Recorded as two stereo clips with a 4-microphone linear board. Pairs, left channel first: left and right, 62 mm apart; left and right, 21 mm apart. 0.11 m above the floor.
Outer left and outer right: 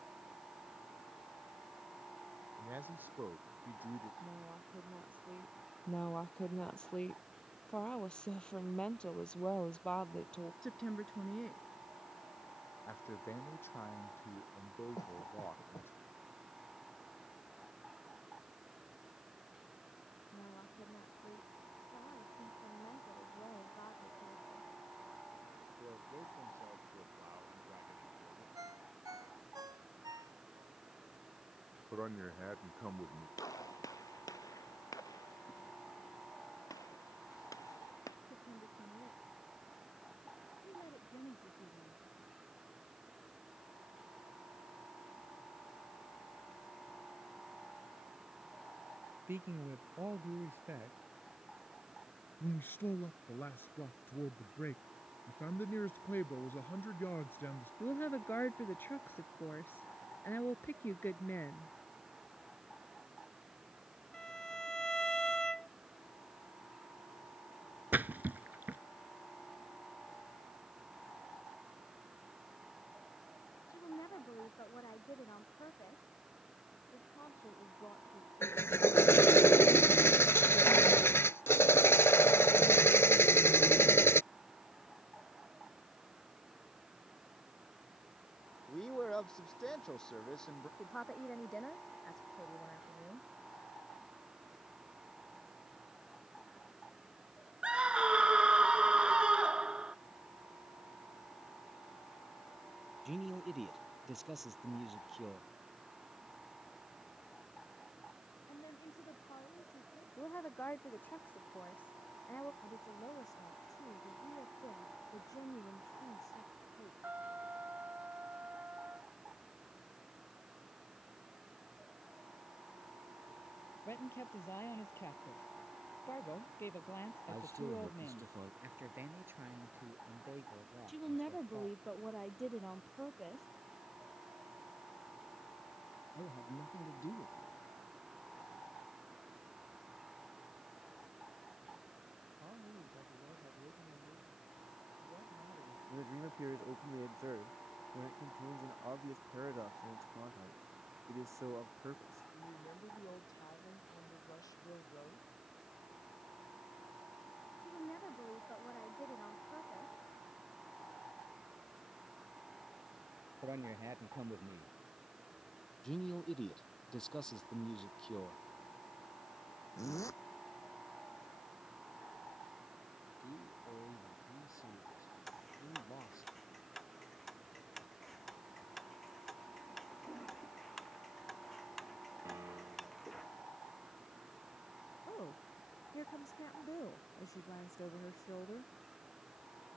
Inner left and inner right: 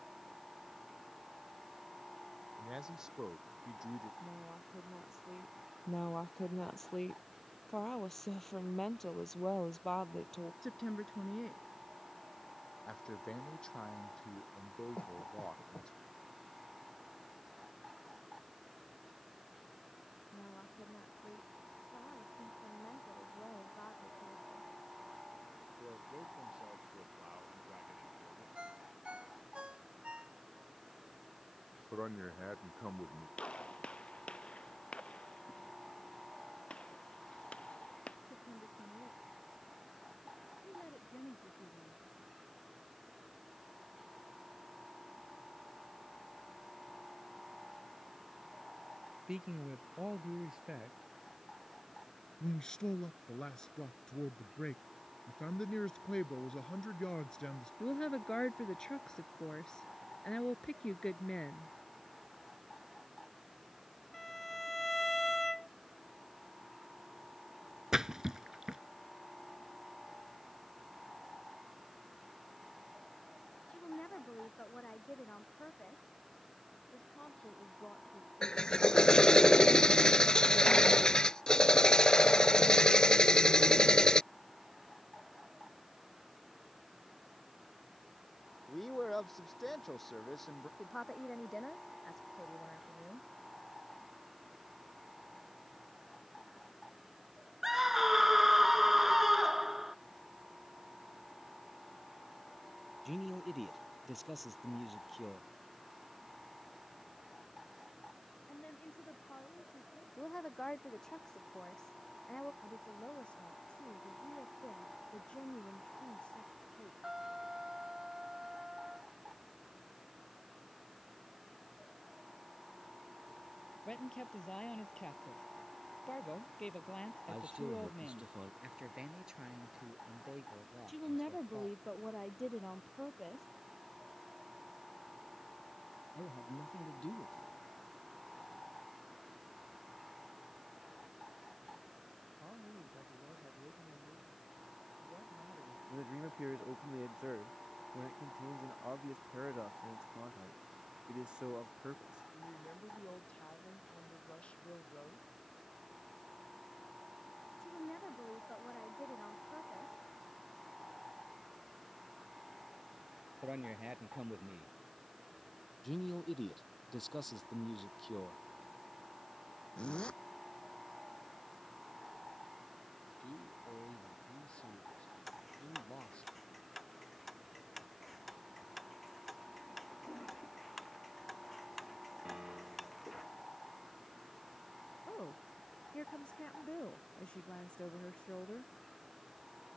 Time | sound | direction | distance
2.6 | a man speaking | 30° right (ahead or behind) | ?
4.2 | a woman speaking | 25° right (ahead or behind) | ?
5.9 | a woman speaking | 15° left (ahead or behind) | ?
10.6 | a woman speaking | 10° left (ahead or behind) | ?
12.8 | a man speaking | 40° left (ahead or behind) | ?
15.0 | a cough | 75° left (ahead or behind) | ?
20.3 | a woman speaking | 70° left (ahead or behind) | ?
25.8 | a man speaking | 50° right (ahead or behind) | ?
28.6 | a ringtone | 85° right | ?
31.9 | a man speaking | 5° right (ahead or behind) | ?
33.4 | a gunshot | 75° left (ahead or behind) | ?
38.3 | a woman speaking | 85° left | ?
49.3 | a man speaking | 40° right (ahead or behind) | ?
52.4 | a man speaking | 35° left (ahead or behind) | ?
57.8 | a woman speaking | 35° left (ahead or behind) | ?
64.1 | a violin | 10° left (ahead or behind) | ?
67.9 | a splash | 35° right (ahead or behind) | ?
73.7 | a woman speaking | 80° left | ?
76.9 | a woman speaking | 40° left (ahead or behind) | ?
78.4 | a drill | 45° left (ahead or behind) | ?
88.7 | a man speaking | 10° left (ahead or behind) | ?
90.8 | a woman speaking | 10° left (ahead or behind) | ?
97.6 | a scream | 15° right (ahead or behind) | ?
103.0 | a man speaking | 5° right (ahead or behind) | ?
108.5 | a woman speaking | 80° left | ?
110.2 | a woman speaking | 30° left (ahead or behind) | ?
112.6 | a woman speaking | 75° left (ahead or behind) | ?
117.0 | a trumpet | 30° right (ahead or behind) | ?
123.8 | a man speaking | 45° left (ahead or behind) | ?
127.3 | a man speaking | 65° right (ahead or behind) | ?
128.6 | a man speaking | 40° right (ahead or behind) | ?
130.9 | a woman speaking | centre (ahead or behind) | ?
136.1 | a man speaking | 60° left (ahead or behind) | ?
142.4 | a man speaking | 75° right (ahead or behind) | ?
145.9 | a man speaking | 55° right (ahead or behind) | ?
152.3 | a woman speaking | 85° left | ?
157.6 | a woman speaking | 25° left (ahead or behind) | ?
163.4 | a man speaking | 60° right (ahead or behind) | ?
165.8 | a man speaking | 10° left (ahead or behind) | ?
169.8 | a zipper | 60° left (ahead or behind) | ?
173.2 | a man speaking | 70° left (ahead or behind) | ?
175.3 | ticking | 5° left (ahead or behind) | ?
182.2 | a piano | 40° right (ahead or behind) | ?
185.1 | a woman speaking | 70° left (ahead or behind) | ?